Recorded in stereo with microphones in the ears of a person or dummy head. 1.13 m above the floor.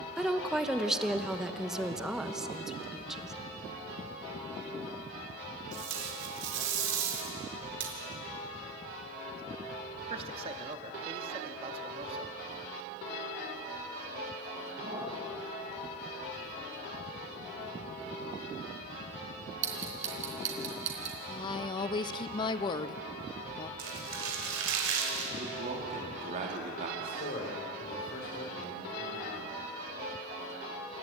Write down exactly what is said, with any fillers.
I don't quite understand how that concerns us, answered the witches. First excitement over. eighty-seven bucks for Rosa. I always keep my word.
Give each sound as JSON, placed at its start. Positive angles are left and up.
{"t": 0.2, "sound": "a woman speaking", "side_deg": 0, "distance_m": 0.9}
{"t": 5.7, "sound": "tape being pulled", "side_deg": -70, "distance_m": 4.0}
{"t": 10.1, "sound": "a man speaking", "side_deg": -30, "distance_m": 2.0}
{"t": 14.7, "sound": "a man speaking", "side_deg": -45, "distance_m": 8.0}
{"t": 19.6, "sound": "ticking", "side_deg": -40, "distance_m": 4.0}
{"t": 21.3, "sound": "a woman speaking", "side_deg": 30, "distance_m": 0.7}
{"t": 23.8, "sound": "crumpling", "side_deg": -90, "distance_m": 3.5}
{"t": 25.3, "sound": "a man speaking", "side_deg": -40, "distance_m": 3.0}
{"t": 27.0, "sound": "a man speaking", "side_deg": 50, "distance_m": 3.5}